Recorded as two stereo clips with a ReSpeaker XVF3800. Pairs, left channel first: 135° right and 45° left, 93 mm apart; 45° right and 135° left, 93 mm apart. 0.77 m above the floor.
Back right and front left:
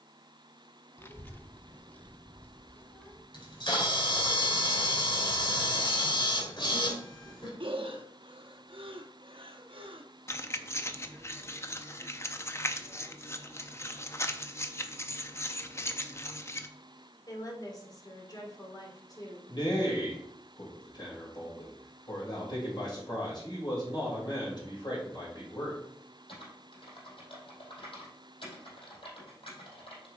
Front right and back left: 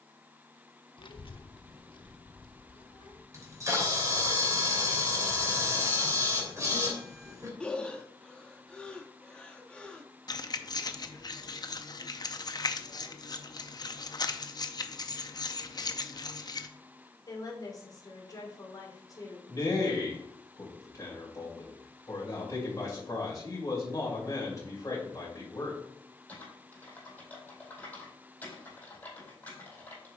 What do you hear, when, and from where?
1.0 s a child speaking: 75° right, 0.6 m; by 3.2 s 60° right, 3 m
3.3 s a camera shutter: 170° right, 2.5 m
7.6 s breathing: 35° left, 0.8 m
10.3 s keys jangling: 80° right, 0.5 m
17.3 s a woman speaking: 90° right, 2.5 m
19.5 s a man speaking: 105° right, 3 m
26.3 s typing on a keyboard: 115° right, 4.5 m